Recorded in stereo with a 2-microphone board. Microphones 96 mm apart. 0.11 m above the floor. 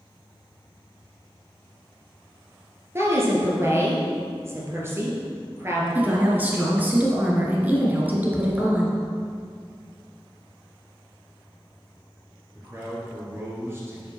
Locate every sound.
3.0 s a woman speaking: 25° right (ahead or behind), 2.5 m
6.0 s a woman speaking: 20° right (ahead or behind), 1.7 m
12.6 s a man speaking: 25° right (ahead or behind), 2.5 m